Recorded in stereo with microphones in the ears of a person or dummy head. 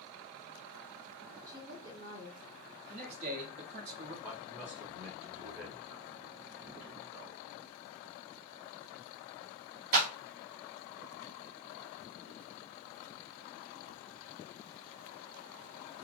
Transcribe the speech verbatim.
She looked at Molly. The next day, the principal replied. I must have meant to do it.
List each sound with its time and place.
1.5 s a woman speaking: 25° right (ahead or behind), 1.8 m
2.9 s a man speaking: 45° right (ahead or behind), 1.8 m
4.2 s a man speaking: 5° right (ahead or behind), 1.9 m
9.9 s a clap: 55° right (ahead or behind), 2.5 m